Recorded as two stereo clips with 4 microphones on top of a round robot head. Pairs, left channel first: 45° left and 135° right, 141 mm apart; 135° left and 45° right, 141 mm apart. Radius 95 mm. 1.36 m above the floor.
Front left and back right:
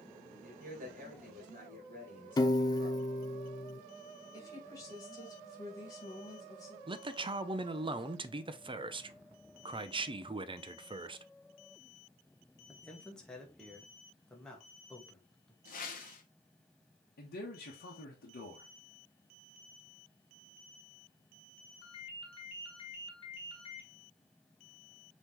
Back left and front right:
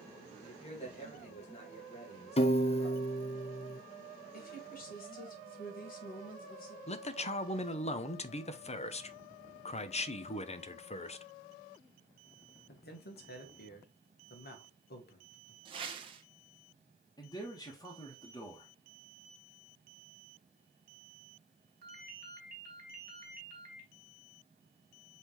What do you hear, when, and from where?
0.4 s a man speaking: 175° right, 2 m
2.4 s a piano: 100° left, 0.5 m
4.3 s a woman speaking: 115° left, 1.8 m
6.9 s a man speaking: 175° left, 0.6 m
12.7 s a man speaking: 130° left, 1.3 m
15.7 s a whoosh: 15° left, 1.0 m
17.2 s a man speaking: 70° left, 1.1 m
21.8 s a ringtone: 10° right, 1.9 m